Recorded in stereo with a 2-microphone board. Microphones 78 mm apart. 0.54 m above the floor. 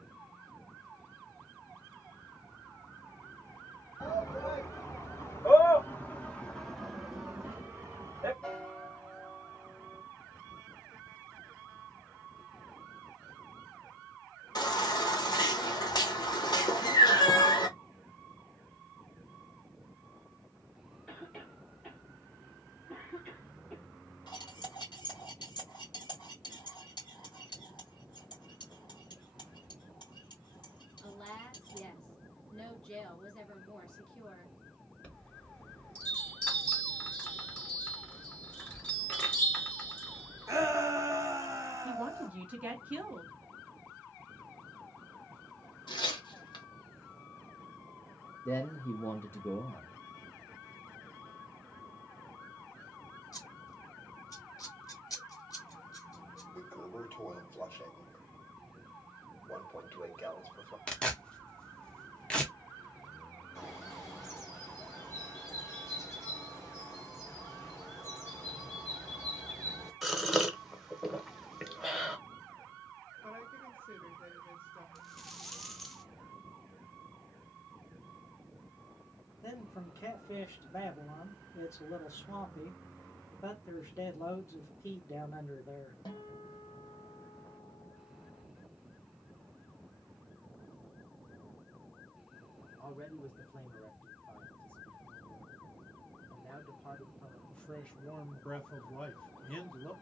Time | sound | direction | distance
4.0 | a shout | 40° left (ahead or behind) | 1.6 m
8.4 | a piano | 10° left (ahead or behind) | 1.1 m
14.6 | a baby crying | 60° left (ahead or behind) | 0.8 m
21.1 | a cough | centre (ahead or behind) | 1.0 m
24.3 | cutlery clinking | 70° left (ahead or behind) | 1.6 m
31.0 | a woman speaking | 10° left (ahead or behind) | 1.6 m
35.0 | a chime | 15° left (ahead or behind) | 1.7 m
40.5 | a shout | 40° right (ahead or behind) | 1.1 m
41.8 | a woman speaking | 20° right (ahead or behind) | 1.0 m
45.9 | tearing paper | 75° left (ahead or behind) | 1.0 m
48.5 | a man speaking | 30° left (ahead or behind) | 0.7 m
53.3 | scissors | 50° left (ahead or behind) | 1.4 m
56.5 | a toilet flushing | 30° left (ahead or behind) | 1.4 m
60.9 | tearing paper | 10° left (ahead or behind) | 0.9 m
63.5 | a bird | 30° left (ahead or behind) | 1.6 m
70.0 | a gasp | centre (ahead or behind) | 0.7 m
73.2 | a woman speaking | 25° right (ahead or behind) | 1.0 m
75.0 | a rattle | 5° left (ahead or behind) | 0.5 m
79.4 | a man speaking | 40° left (ahead or behind) | 1.3 m
86.0 | a guitar | 75° left (ahead or behind) | 1.1 m
92.8 | a man speaking | 20° left (ahead or behind) | 1.1 m
97.5 | a man speaking | 15° left (ahead or behind) | 0.7 m